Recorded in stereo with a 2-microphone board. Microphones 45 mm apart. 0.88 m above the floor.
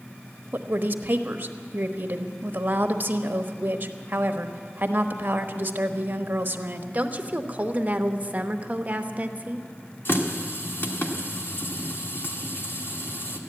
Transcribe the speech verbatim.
What were these papers? He repeated, with a loud, obscene oath which, however, had not the power to disturb the young girl's serenity. Don't you feel cold in that old summer coat? Asked Betsy.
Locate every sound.
0.5 s a woman speaking: 40° right (ahead or behind), 1.1 m
6.9 s a woman speaking: 30° right (ahead or behind), 1.0 m
10.1 s a running tap: 55° left (ahead or behind), 1.5 m